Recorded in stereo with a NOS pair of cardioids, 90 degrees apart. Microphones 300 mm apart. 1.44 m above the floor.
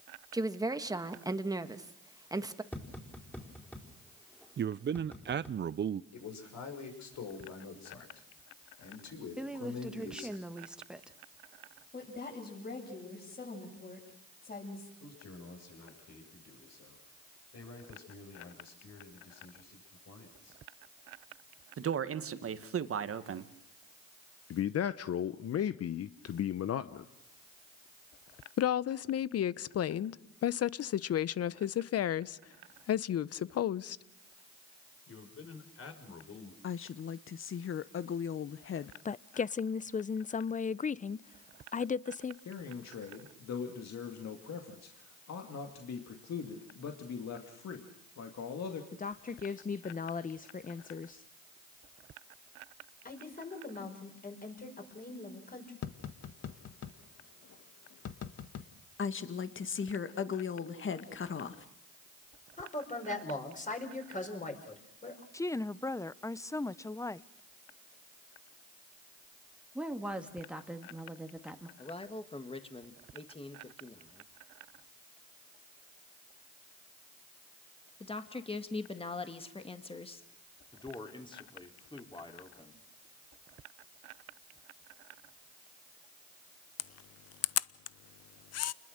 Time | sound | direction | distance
0.3 | a woman speaking | 10° right | 1.5 m
2.7 | tapping | 5° left | 4.5 m
4.6 | a man speaking | 40° right | 0.6 m
6.1 | a man speaking | 65° left | 6 m
9.4 | a woman speaking | 5° right | 1.8 m
11.9 | a woman speaking | 30° left | 7 m
15.0 | a man speaking | 60° left | 7.5 m
21.8 | a man speaking | 50° right | 1.7 m
24.5 | a man speaking | 55° left | 0.8 m
28.6 | a woman speaking | 55° left | 0.7 m
35.1 | a man speaking | 50° left | 4.5 m
36.6 | a woman speaking | 45° left | 0.7 m
39.0 | a woman speaking | 25° left | 0.6 m
42.5 | a man speaking | 60° left | 2.5 m
48.9 | a woman speaking | 30° left | 0.9 m
53.0 | a woman speaking | 30° left | 6 m
55.8 | tapping | 55° left | 1.5 m
59.0 | a woman speaking | 40° left | 2 m
62.6 | a man speaking | 25° left | 5 m
65.3 | a woman speaking | 10° left | 0.7 m
69.8 | a woman speaking | 5° right | 2 m
71.8 | a man speaking | 20° left | 2.5 m
78.0 | a woman speaking | 20° left | 1.8 m
80.7 | a man speaking | 15° left | 3.5 m
86.8 | a camera shutter | 60° left | 0.6 m